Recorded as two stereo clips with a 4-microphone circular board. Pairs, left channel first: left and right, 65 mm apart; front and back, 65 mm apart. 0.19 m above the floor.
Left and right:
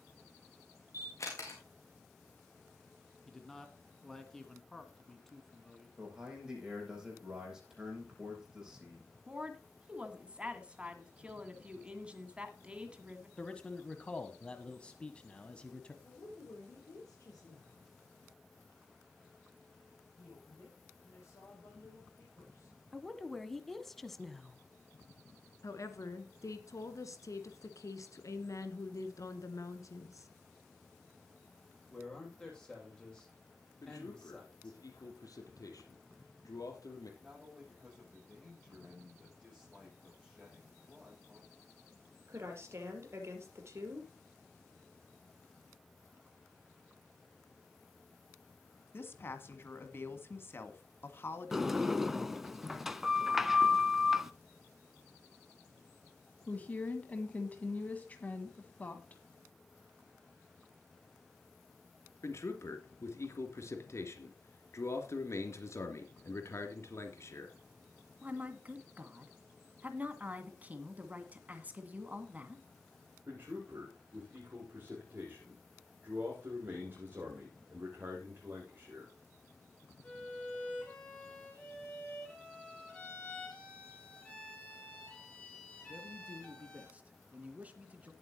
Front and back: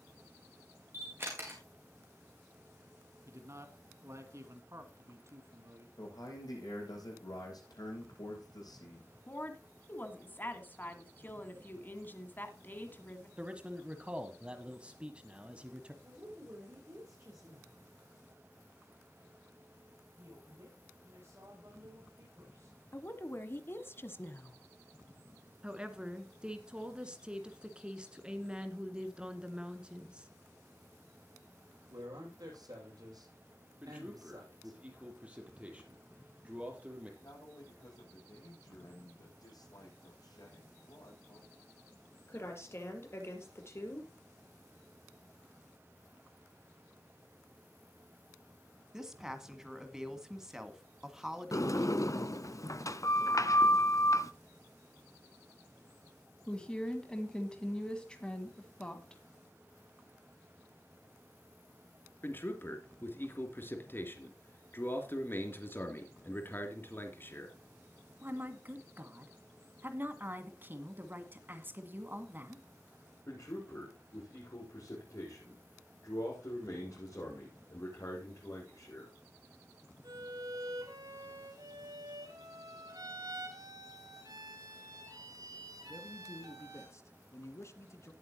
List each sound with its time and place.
0.9 s a camera shutter: 130° left, 5 m
3.3 s a man speaking: 170° left, 1.9 m
6.0 s a man speaking: 10° right, 8 m
9.3 s a woman speaking: 30° right, 1.9 m
13.4 s a man speaking: 135° left, 1.1 m
16.0 s a woman speaking: 125° left, 6 m
20.2 s a woman speaking: 130° left, 7.5 m
22.9 s a woman speaking: 5° left, 1.2 m
25.6 s a woman speaking: 105° left, 1.9 m
31.9 s a man speaking: 165° left, 7.5 m
33.8 s a man speaking: 110° left, 4 m
37.2 s a man speaking: 5° right, 7 m
42.3 s a woman speaking: 45° right, 4.5 m
48.9 s a woman speaking: 105° left, 1.7 m
51.5 s a sliding door: 5° right, 0.7 m
56.5 s a woman speaking: 60° left, 1.4 m
62.2 s a man speaking: 55° left, 3 m
68.2 s a woman speaking: 140° right, 1.8 m
73.3 s a man speaking: 30° right, 6.5 m
80.0 s a violin: 160° left, 4 m
85.9 s a man speaking: 25° right, 2 m